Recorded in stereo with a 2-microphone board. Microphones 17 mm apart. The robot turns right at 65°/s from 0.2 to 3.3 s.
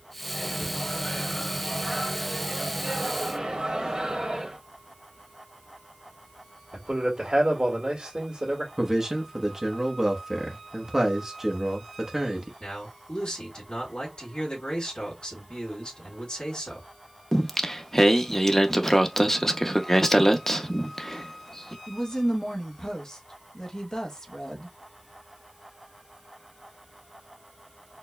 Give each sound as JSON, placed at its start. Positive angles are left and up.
{"t": 0.2, "sound": "a microwave", "azimuth_deg": 40, "distance_m": 1.5}
{"t": 6.7, "sound": "a man speaking", "side_deg": -65, "distance_m": 1.6}
{"t": 8.8, "sound": "a man speaking", "side_deg": -30, "distance_m": 0.9}
{"t": 12.6, "sound": "a man speaking", "side_deg": 50, "distance_m": 2.0}
{"t": 17.3, "sound": "singing", "side_deg": 20, "distance_m": 0.5}
{"t": 21.9, "sound": "a woman speaking", "side_deg": 30, "distance_m": 0.8}